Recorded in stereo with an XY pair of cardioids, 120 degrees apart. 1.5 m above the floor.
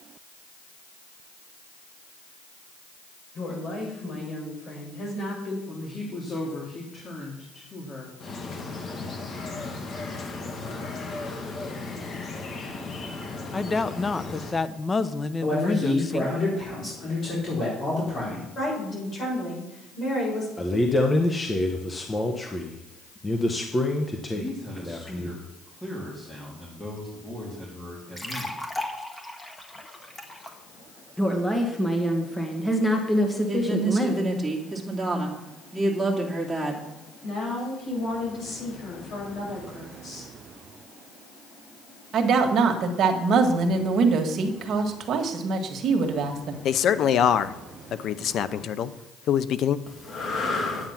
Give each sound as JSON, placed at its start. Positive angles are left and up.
{"t": 3.4, "sound": "a woman speaking", "azimuth_deg": 50, "distance_m": 6.5}
{"t": 5.7, "sound": "a woman speaking", "azimuth_deg": 30, "distance_m": 3.0}
{"t": 8.2, "sound": "a bird", "azimuth_deg": 40, "distance_m": 2.5}
{"t": 13.5, "sound": "a woman speaking", "azimuth_deg": 20, "distance_m": 0.8}
{"t": 15.4, "sound": "a man speaking", "azimuth_deg": 40, "distance_m": 4.5}
{"t": 18.6, "sound": "a woman speaking", "azimuth_deg": 40, "distance_m": 7.0}
{"t": 20.6, "sound": "a man speaking", "azimuth_deg": 15, "distance_m": 1.2}
{"t": 24.3, "sound": "a man speaking", "azimuth_deg": 15, "distance_m": 3.5}
{"t": 28.2, "sound": "a splash", "azimuth_deg": 10, "distance_m": 1.6}
{"t": 31.2, "sound": "a woman speaking", "azimuth_deg": 5, "distance_m": 2.0}
{"t": 33.5, "sound": "a woman speaking", "azimuth_deg": -10, "distance_m": 2.5}
{"t": 37.2, "sound": "a woman speaking", "azimuth_deg": 50, "distance_m": 7.5}
{"t": 42.1, "sound": "a woman speaking", "azimuth_deg": -55, "distance_m": 1.8}
{"t": 46.6, "sound": "a man speaking", "azimuth_deg": 55, "distance_m": 0.7}
{"t": 49.9, "sound": "breathing", "azimuth_deg": 50, "distance_m": 3.0}